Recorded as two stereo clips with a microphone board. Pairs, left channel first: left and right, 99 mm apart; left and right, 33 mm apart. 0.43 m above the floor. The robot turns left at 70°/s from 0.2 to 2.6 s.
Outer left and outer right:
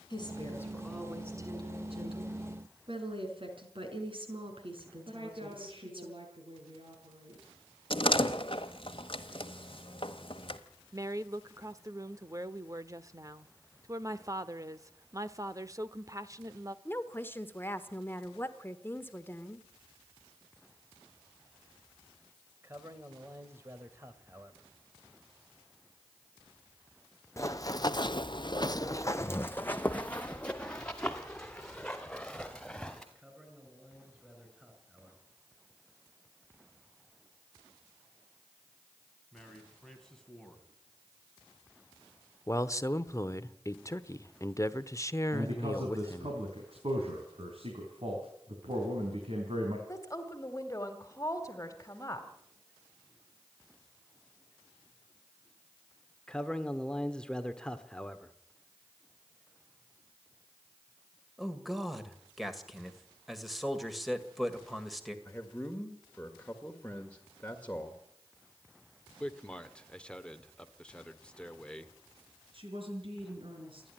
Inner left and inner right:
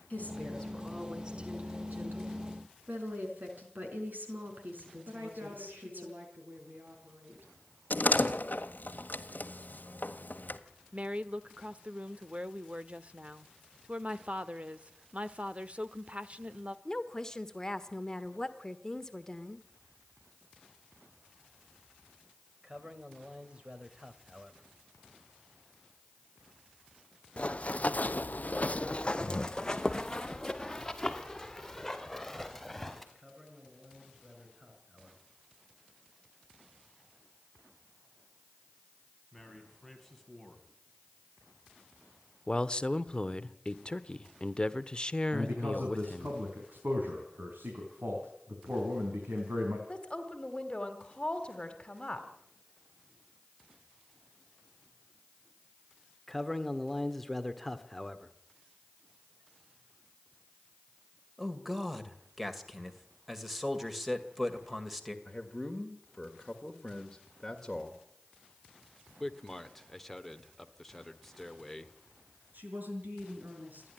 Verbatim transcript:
His spirits were always gentle, gentle, readily affected by any small piece of intelligence. But I doubt if she will like the way we operate. Mary, look across the room to where we were just now, to where my father is. My father, so compassionate and loving. No questions were asked, no matter what queer things were done. Covering on the lines is rather tough, however. Covering on the lines is rather tough, however. Mary Frances Warren. While so employed, a turkey endeavored to share the meal with him. Because of this public exposure of her secret fault, the poor woman became very much... Let's open the window and call to her to come up. Covering on the lines is rather tough, however. Oh, God, gasped Kenneth, as the soldier set foot upon the stick. I have room for a couple of friends, that's all. Quick, Mart, I shouted up the shuttered stairway. She was indeed in earnest.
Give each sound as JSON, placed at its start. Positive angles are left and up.
{"t": 0.1, "sound": "a woman speaking", "azimuth_deg": 50, "distance_m": 5.0}
{"t": 5.1, "sound": "a woman speaking", "side_deg": -65, "distance_m": 7.0}
{"t": 7.9, "sound": "a door slam", "side_deg": 60, "distance_m": 1.3}
{"t": 10.9, "sound": "a woman speaking", "side_deg": -35, "distance_m": 0.8}
{"t": 16.9, "sound": "a woman speaking", "side_deg": 20, "distance_m": 1.4}
{"t": 22.6, "sound": "a man speaking", "side_deg": -25, "distance_m": 2.0}
{"t": 27.4, "sound": "running footsteps", "side_deg": 30, "distance_m": 1.0}
{"t": 33.1, "sound": "a man speaking", "side_deg": -10, "distance_m": 7.5}
{"t": 39.3, "sound": "a man speaking", "side_deg": 5, "distance_m": 3.0}
{"t": 42.5, "sound": "a man speaking", "side_deg": 30, "distance_m": 0.9}
{"t": 45.3, "sound": "a man speaking", "side_deg": -70, "distance_m": 4.0}
{"t": 49.9, "sound": "a woman speaking", "side_deg": 30, "distance_m": 1.8}
{"t": 56.3, "sound": "a man speaking", "side_deg": 10, "distance_m": 1.2}
{"t": 61.4, "sound": "a man speaking", "side_deg": 0, "distance_m": 2.0}
{"t": 65.2, "sound": "a man speaking", "side_deg": 15, "distance_m": 1.8}
{"t": 69.2, "sound": "a man speaking", "side_deg": 10, "distance_m": 1.3}
{"t": 72.5, "sound": "a woman speaking", "side_deg": -60, "distance_m": 5.5}